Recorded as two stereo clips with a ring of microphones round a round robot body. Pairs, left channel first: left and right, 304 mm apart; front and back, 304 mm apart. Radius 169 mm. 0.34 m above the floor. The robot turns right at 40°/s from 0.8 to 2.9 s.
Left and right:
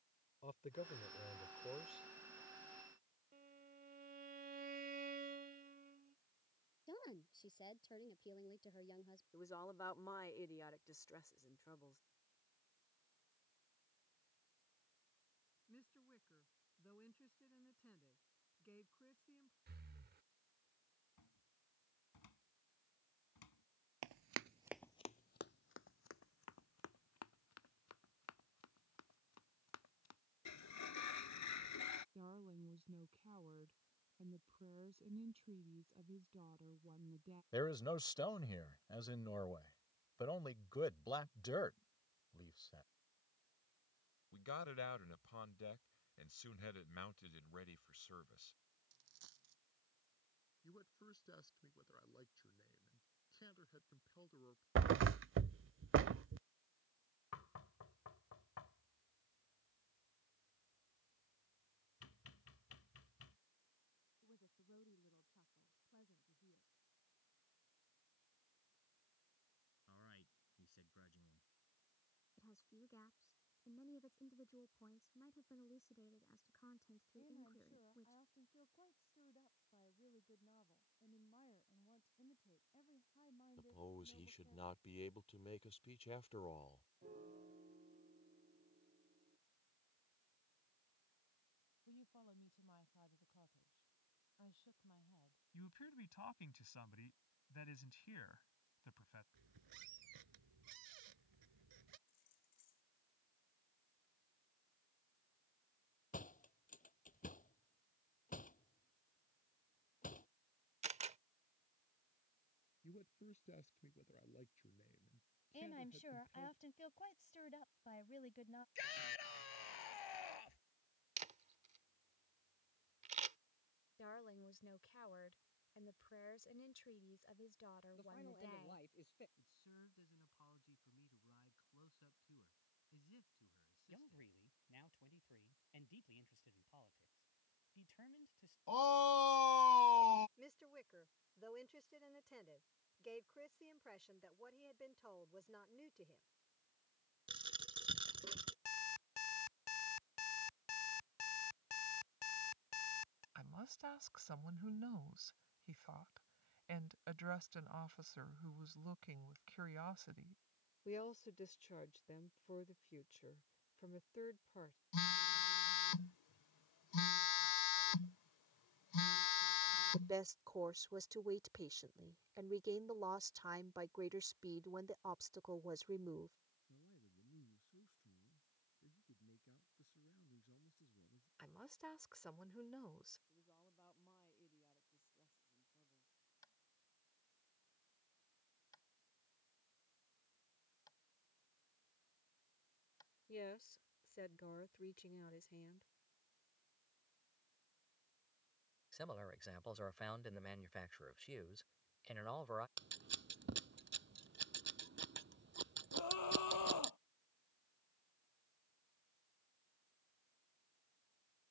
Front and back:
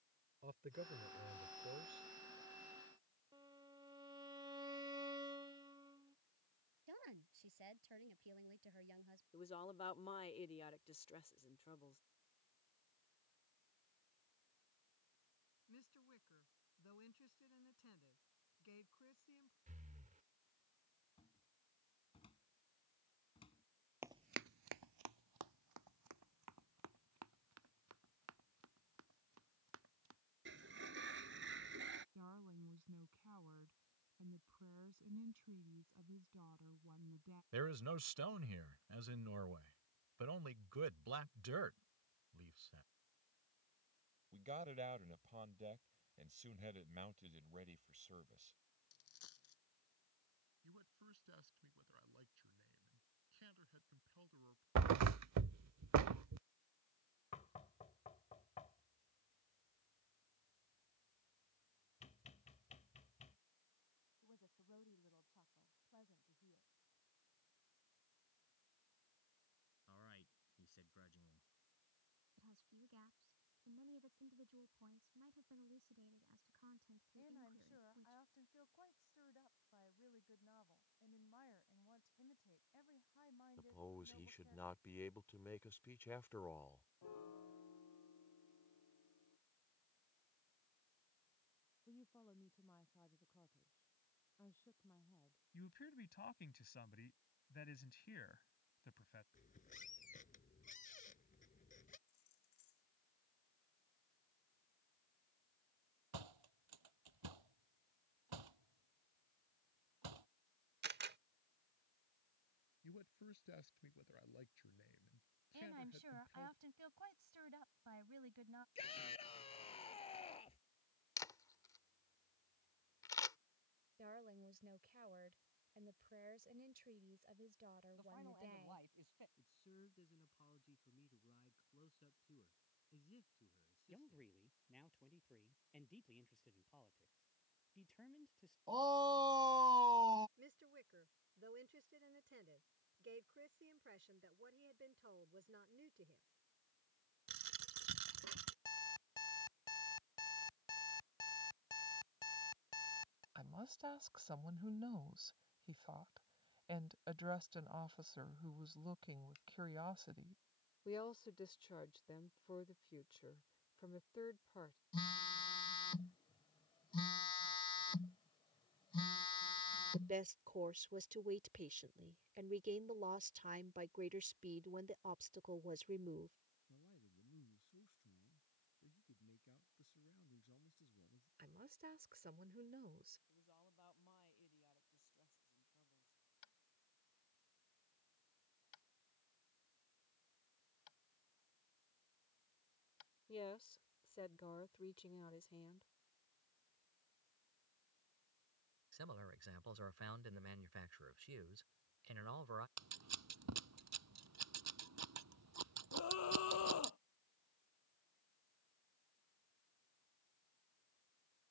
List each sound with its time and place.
0.4 s a man speaking: 140° left; by 2.1 s 170° right
3.3 s a violin: 115° right
6.9 s a woman speaking: 165° left
9.3 s a woman speaking: 30° left
15.7 s a woman speaking: 5° left
19.7 s breathing: 130° right
21.2 s a cupboard door: 75° left
24.0 s running footsteps: 100° right; by 30.2 s 125° left
30.4 s a sliding door: 120° left
32.1 s a woman speaking: 160° right
37.5 s a man speaking: 165° left
44.3 s a man speaking: 115° left
48.9 s a dropped coin: 40° right
50.6 s a man speaking: 165° left
54.8 s a thud: 145° right
57.3 s knocking: 65° left
64.2 s a woman speaking: 35° left
69.9 s a man speaking: 40° left
72.4 s a woman speaking: 170° left
77.2 s a woman speaking: 15° left
83.6 s a man speaking: 70° left
87.0 s a piano: 20° right
91.9 s a woman speaking: 85° left
95.5 s a man speaking: 60° left
99.3 s a squeak: 65° right
102.1 s keys jangling: 55° left
106.1 s a door slam: 155° left
110.8 s a camera shutter: 145° right
112.8 s a man speaking: 20° left
115.5 s a woman speaking: 155° left
118.8 s a shout: 75° left
121.2 s a camera shutter: 65° right
124.0 s a woman speaking: 125° left
128.0 s a man speaking: 145° left
129.4 s a man speaking: 70° left
133.9 s a man speaking: 90° left
138.7 s a shout: 105° left
140.4 s a woman speaking: straight behind
147.3 s a dropped coin: 165° right
148.7 s an alarm clock: 75° left
153.3 s a woman speaking: 105° right
159.3 s a finger snap: 10° right
160.8 s a woman speaking: 55° left
164.9 s a phone buzzing: 75° left
169.9 s a woman speaking: 155° right
176.7 s a man speaking: 40° left
181.4 s a woman speaking: 175° left
183.3 s a woman speaking: 5° left
186.4 s tapping: 10° left
193.3 s a woman speaking: 60° left
198.9 s a man speaking: straight behind
202.8 s scissors: 145° right
205.9 s a scream: 50° left